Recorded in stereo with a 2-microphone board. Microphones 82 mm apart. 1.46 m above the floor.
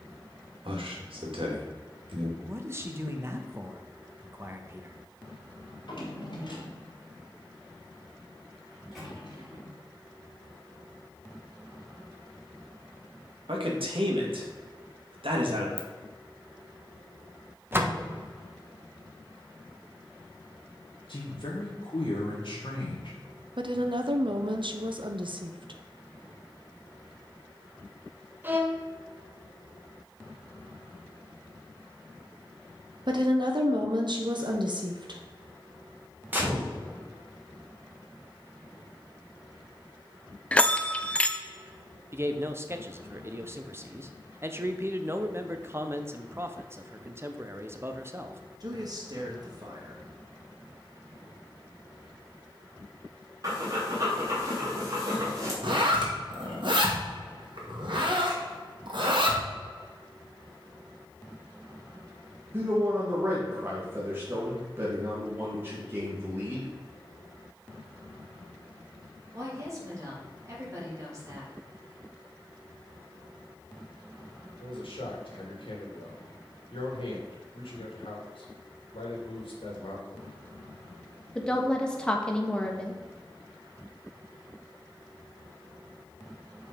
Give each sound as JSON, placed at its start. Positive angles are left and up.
{"t": 0.7, "sound": "a man speaking", "side_deg": -85, "distance_m": 2.0}
{"t": 2.4, "sound": "a man speaking", "side_deg": -30, "distance_m": 1.1}
{"t": 5.7, "sound": "a drawer", "side_deg": 65, "distance_m": 3.0}
{"t": 8.7, "sound": "a microwave", "side_deg": 0, "distance_m": 3.5}
{"t": 13.5, "sound": "a man speaking", "side_deg": -80, "distance_m": 1.9}
{"t": 15.8, "sound": "a ringtone", "side_deg": -25, "distance_m": 0.9}
{"t": 17.7, "sound": "a door slam", "side_deg": -25, "distance_m": 1.0}
{"t": 21.1, "sound": "a man speaking", "side_deg": 65, "distance_m": 1.6}
{"t": 23.6, "sound": "a woman speaking", "side_deg": -65, "distance_m": 0.7}
{"t": 28.4, "sound": "a violin", "side_deg": -25, "distance_m": 0.9}
{"t": 33.1, "sound": "a woman speaking", "side_deg": -60, "distance_m": 0.9}
{"t": 36.3, "sound": "a gunshot", "side_deg": -20, "distance_m": 2.0}
{"t": 40.5, "sound": "a bell", "side_deg": 15, "distance_m": 0.5}
{"t": 42.1, "sound": "a man speaking", "side_deg": -30, "distance_m": 0.7}
{"t": 48.6, "sound": "a man speaking", "side_deg": -50, "distance_m": 2.0}
{"t": 53.4, "sound": "breathing", "side_deg": -40, "distance_m": 2.5}
{"t": 55.6, "sound": "a zipper", "side_deg": -60, "distance_m": 1.9}
{"t": 62.5, "sound": "a man speaking", "side_deg": -25, "distance_m": 1.8}
{"t": 69.3, "sound": "a woman speaking", "side_deg": -35, "distance_m": 3.5}
{"t": 74.6, "sound": "a man speaking", "side_deg": 85, "distance_m": 2.5}
{"t": 81.3, "sound": "a woman speaking", "side_deg": 10, "distance_m": 1.3}